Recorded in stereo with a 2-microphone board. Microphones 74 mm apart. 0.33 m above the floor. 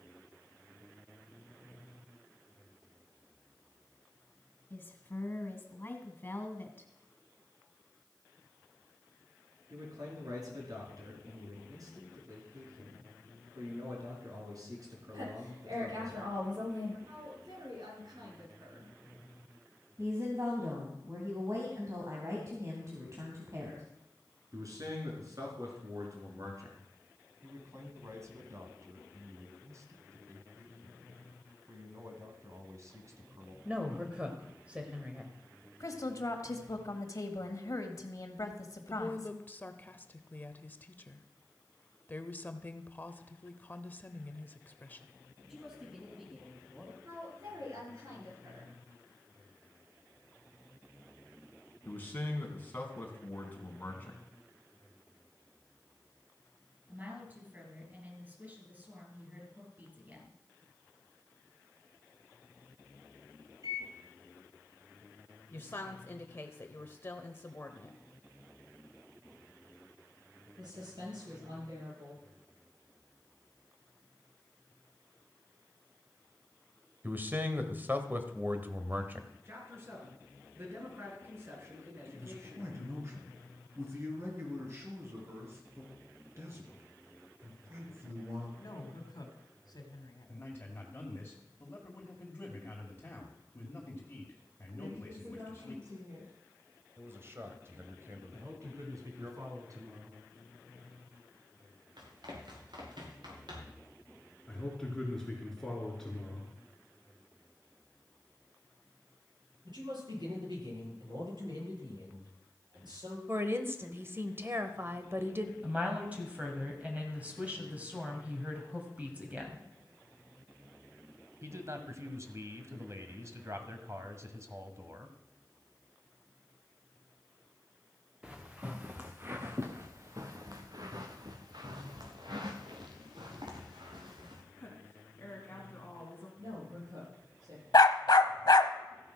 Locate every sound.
4.7 s a woman speaking: 30° left (ahead or behind), 2.5 m
9.7 s a man speaking: 55° right (ahead or behind), 5 m
15.1 s a woman speaking: 70° right (ahead or behind), 8.5 m
17.1 s a woman speaking: 75° right (ahead or behind), 5.5 m
20.0 s a woman speaking: 45° right (ahead or behind), 2.5 m
24.5 s a man speaking: 50° right (ahead or behind), 4.5 m
27.4 s a man speaking: 45° right (ahead or behind), 2.5 m
33.6 s a woman speaking: 15° right (ahead or behind), 1.3 m
35.8 s a woman speaking: 50° left (ahead or behind), 1.8 m
38.9 s a woman speaking: 25° left (ahead or behind), 0.9 m
45.4 s a man speaking: centre (ahead or behind), 3 m
47.0 s a woman speaking: 50° right (ahead or behind), 7 m
51.9 s a man speaking: 25° left (ahead or behind), 3 m
56.9 s a woman speaking: 25° right (ahead or behind), 5 m
63.6 s a microwave: 65° right (ahead or behind), 2 m
65.5 s a woman speaking: 35° left (ahead or behind), 1.0 m
70.6 s a woman speaking: 80° right, 6.5 m
77.0 s a man speaking: 30° right (ahead or behind), 1.3 m
79.5 s a man speaking: 35° right (ahead or behind), 4.5 m
82.0 s a man speaking: 40° right (ahead or behind), 4.5 m
88.6 s a woman speaking: 60° left (ahead or behind), 2.0 m
90.3 s a man speaking: 25° left (ahead or behind), 2 m
94.8 s a woman speaking: 40° right (ahead or behind), 7.5 m
97.0 s a man speaking: 35° right (ahead or behind), 1.9 m
98.3 s a man speaking: 50° right (ahead or behind), 3.5 m
102.0 s running footsteps: 80° right, 5 m; by 103.8 s 85° right, 6.5 m
104.5 s a man speaking: 5° left (ahead or behind), 3.5 m
109.7 s a man speaking: 80° right, 8 m
113.3 s a woman speaking: 35° right (ahead or behind), 1.2 m
115.6 s a woman speaking: 20° right (ahead or behind), 2 m
121.4 s a man speaking: 40° right (ahead or behind), 1.5 m
128.2 s footsteps: 10° right (ahead or behind), 1.8 m; by 134.4 s 85° right, 3.5 m
134.6 s a woman speaking: 30° left (ahead or behind), 2.5 m
136.4 s a woman speaking: 55° right (ahead or behind), 8.5 m
137.7 s a dog barking: 65° left (ahead or behind), 0.7 m